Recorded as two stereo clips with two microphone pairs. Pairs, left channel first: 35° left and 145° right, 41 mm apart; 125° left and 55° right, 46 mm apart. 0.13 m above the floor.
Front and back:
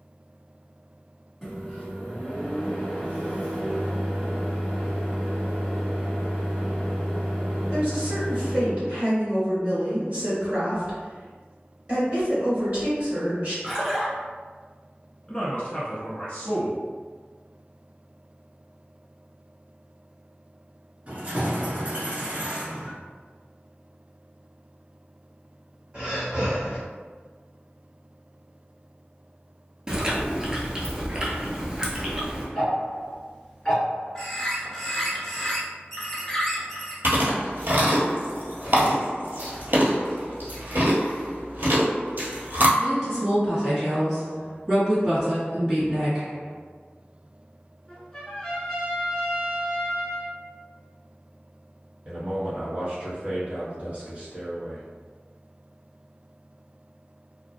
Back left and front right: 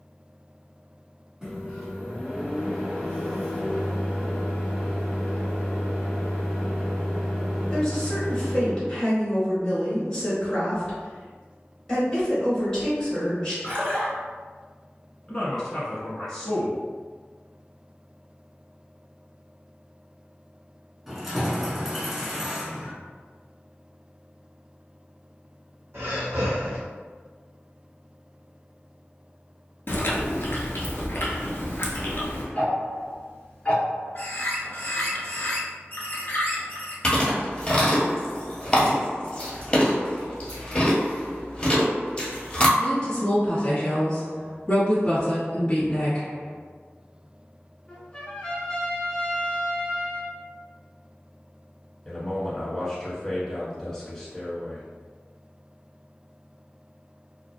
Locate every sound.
1.4 s a microwave: 55° right, 1.4 m
7.7 s a woman speaking: 175° right, 1.8 m
13.6 s a splash: 155° left, 2.0 m
15.3 s a man speaking: 60° left, 1.2 m
21.1 s keys jangling: 140° right, 0.9 m
25.9 s breathing: 80° right, 1.3 m
29.9 s chewing: 140° left, 0.6 m
32.5 s ticking: 105° left, 1.2 m
34.1 s a bird: 110° left, 0.9 m
37.0 s chewing: 170° right, 1.1 m
42.8 s a woman speaking: 155° left, 1.2 m
47.9 s a trumpet: 90° left, 0.8 m
52.0 s a man speaking: 160° right, 1.2 m